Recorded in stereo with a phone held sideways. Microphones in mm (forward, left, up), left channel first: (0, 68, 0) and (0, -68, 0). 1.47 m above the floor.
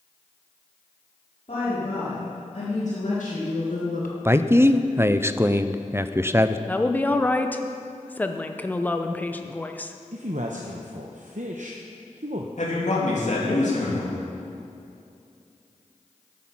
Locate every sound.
1.5 s a woman speaking: 50° left (ahead or behind), 4 m; by 4.2 s 90° left, 1.2 m
4.2 s a man speaking: 20° right (ahead or behind), 0.5 m
6.7 s a woman speaking: 10° left (ahead or behind), 0.8 m
10.1 s a man speaking: 65° right (ahead or behind), 0.8 m
12.6 s a man speaking: 60° left (ahead or behind), 3 m